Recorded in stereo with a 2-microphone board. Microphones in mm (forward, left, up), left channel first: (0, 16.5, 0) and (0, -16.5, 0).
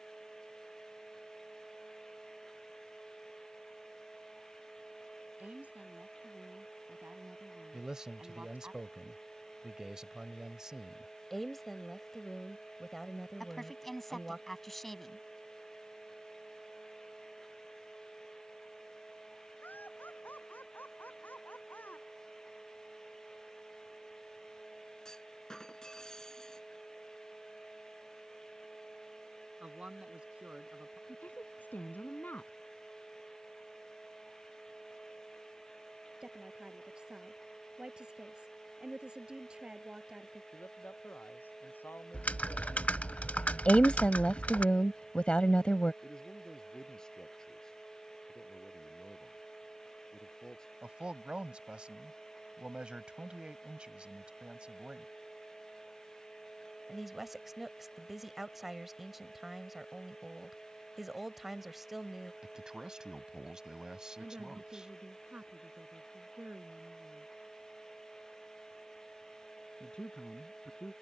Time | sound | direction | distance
5.4 | a woman speaking | 55° right (ahead or behind) | ?
7.7 | a man speaking | 20° right (ahead or behind) | ?
11.3 | a woman speaking | 5° left (ahead or behind) | ?
13.4 | a woman speaking | 10° left (ahead or behind) | ?
19.6 | laughter | 65° left (ahead or behind) | ?
25.1 | a clunk | 20° left (ahead or behind) | ?
29.6 | a man speaking | 35° right (ahead or behind) | ?
31.1 | a woman speaking | 70° left (ahead or behind) | ?
36.2 | a woman speaking | 25° right (ahead or behind) | ?
40.5 | a man speaking | 70° left (ahead or behind) | ?
42.1 | typing on a keyboard | 50° left (ahead or behind) | ?
43.6 | a woman speaking | 35° left (ahead or behind) | ?
46.0 | a man speaking | 20° left (ahead or behind) | ?
50.8 | a man speaking | 35° right (ahead or behind) | ?
56.9 | a woman speaking | 5° right (ahead or behind) | ?
62.4 | a man speaking | 20° right (ahead or behind) | ?
64.2 | a woman speaking | 50° right (ahead or behind) | ?
69.8 | a man speaking | 35° left (ahead or behind) | ?